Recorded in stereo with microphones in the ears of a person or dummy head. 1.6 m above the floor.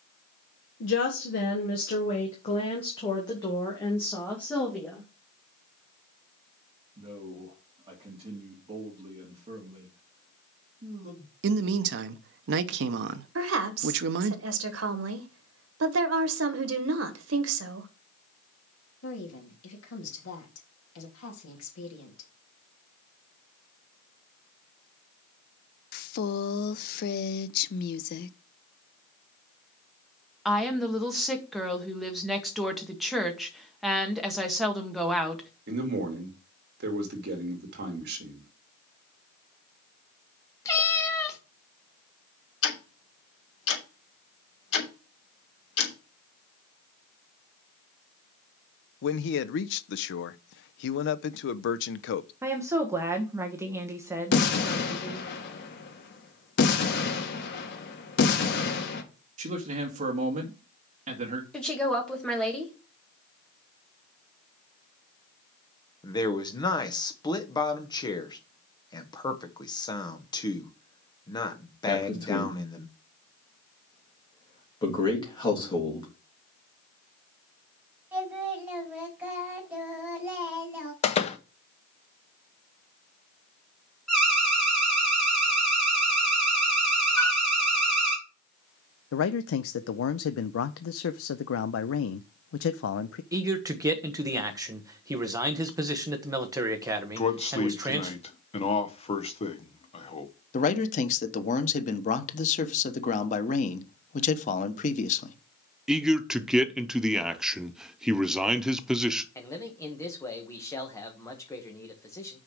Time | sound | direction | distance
0.8 | a woman speaking | 75° left (ahead or behind) | 1.5 m
7.0 | a man speaking | 30° right (ahead or behind) | 2.5 m
11.4 | a man speaking | 60° right (ahead or behind) | 0.7 m
13.3 | a woman speaking | 85° right | 1.5 m
19.0 | a woman speaking | 80° left | 3 m
25.9 | a woman speaking | 55° left (ahead or behind) | 0.6 m
30.4 | a woman speaking | centre (ahead or behind) | 1.8 m
35.7 | a man speaking | 60° right (ahead or behind) | 2.5 m
40.6 | a cat meowing | 20° left (ahead or behind) | 1.5 m
42.6 | ticking | 75° left (ahead or behind) | 3 m
49.0 | a man speaking | 60° left (ahead or behind) | 0.7 m
52.4 | a woman speaking | 15° right (ahead or behind) | 1.0 m
54.3 | an explosion | 65° left (ahead or behind) | 2.0 m
59.4 | a man speaking | 45° right (ahead or behind) | 2 m
61.5 | a woman speaking | 5° left (ahead or behind) | 2 m
66.0 | a man speaking | 20° left (ahead or behind) | 1.2 m
71.9 | a man speaking | 20° left (ahead or behind) | 3 m
78.1 | singing | 10° right (ahead or behind) | 3.5 m
81.0 | a door slam | 35° left (ahead or behind) | 0.8 m
84.1 | an alarm | centre (ahead or behind) | 4.5 m
87.2 | a flute | 15° left (ahead or behind) | 1.8 m
89.1 | a man speaking | 85° left | 0.5 m
93.3 | a man speaking | 20° right (ahead or behind) | 1.3 m
97.2 | a man speaking | 35° left (ahead or behind) | 1.1 m
100.5 | a man speaking | 45° left (ahead or behind) | 1.1 m
105.9 | a man speaking | 5° right (ahead or behind) | 0.7 m
109.3 | a man speaking | 15° left (ahead or behind) | 2 m